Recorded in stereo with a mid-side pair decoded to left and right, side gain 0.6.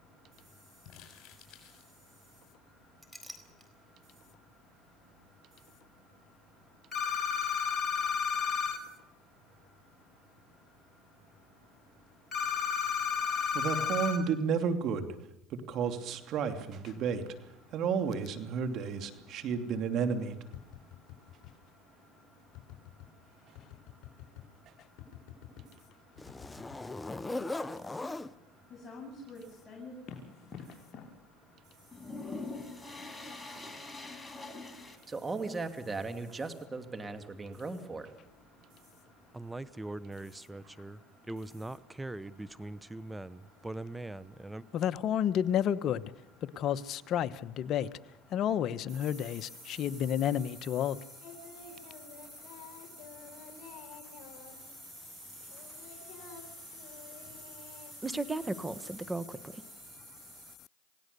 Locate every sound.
0.8 s crumpling: 55° left, 6.5 m
3.0 s a clink: 10° right, 4 m
6.9 s a phone ringing: 35° left, 4.5 m
13.6 s a man speaking: 60° right, 2.5 m
20.5 s tapping: 70° left, 6 m
26.2 s a zipper: 10° left, 0.9 m
28.7 s a woman speaking: 25° left, 9.5 m
30.1 s running footsteps: 45° left, 5.5 m
31.9 s a toilet flushing: 10° left, 3.5 m
35.1 s a man speaking: 25° right, 2.5 m
39.3 s a man speaking: 10° right, 0.8 m
44.7 s a man speaking: 55° left, 1.1 m
51.2 s singing: 50° left, 5.5 m
58.0 s a woman speaking: 15° right, 1.5 m